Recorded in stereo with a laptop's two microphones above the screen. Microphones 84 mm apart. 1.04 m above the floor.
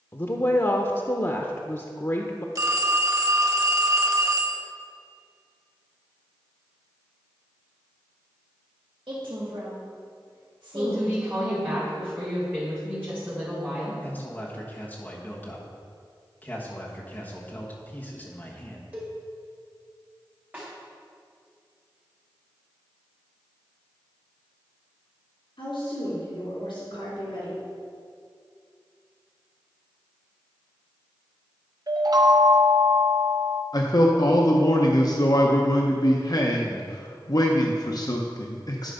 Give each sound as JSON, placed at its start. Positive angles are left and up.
{"t": 0.1, "sound": "a woman speaking", "side_deg": 35, "distance_m": 0.6}
{"t": 2.5, "sound": "a phone ringing", "side_deg": -40, "distance_m": 0.9}
{"t": 9.1, "sound": "a woman speaking", "side_deg": -75, "distance_m": 2.0}
{"t": 10.7, "sound": "a woman speaking", "side_deg": -25, "distance_m": 2.5}
{"t": 14.0, "sound": "a man speaking", "side_deg": 20, "distance_m": 1.2}
{"t": 18.9, "sound": "a cowbell", "side_deg": -15, "distance_m": 1.5}
{"t": 20.5, "sound": "a snare drum", "side_deg": -25, "distance_m": 3.0}
{"t": 25.6, "sound": "a woman speaking", "side_deg": 80, "distance_m": 3.5}
{"t": 31.9, "sound": "a chime", "side_deg": -50, "distance_m": 0.5}
{"t": 33.7, "sound": "a man speaking", "side_deg": 50, "distance_m": 0.7}